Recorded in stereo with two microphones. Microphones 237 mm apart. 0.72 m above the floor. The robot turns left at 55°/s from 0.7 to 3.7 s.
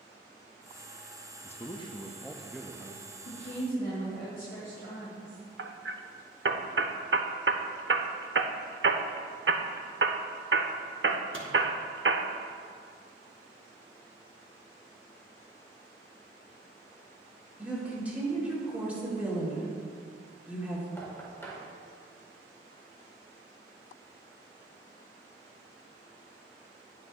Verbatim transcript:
The solution was altogether right. He came to them with outstretched arms. You have continued your course of villainy. You have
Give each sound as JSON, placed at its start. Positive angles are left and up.
{"t": 1.4, "sound": "a man speaking", "azimuth_deg": 55, "distance_m": 0.6}
{"t": 3.2, "sound": "a woman speaking", "side_deg": 65, "distance_m": 3.0}
{"t": 5.6, "sound": "hammering", "side_deg": -55, "distance_m": 0.5}
{"t": 11.3, "sound": "a microwave", "side_deg": -55, "distance_m": 1.2}
{"t": 17.6, "sound": "a woman speaking", "side_deg": -5, "distance_m": 3.5}
{"t": 21.0, "sound": "knocking", "side_deg": 10, "distance_m": 1.8}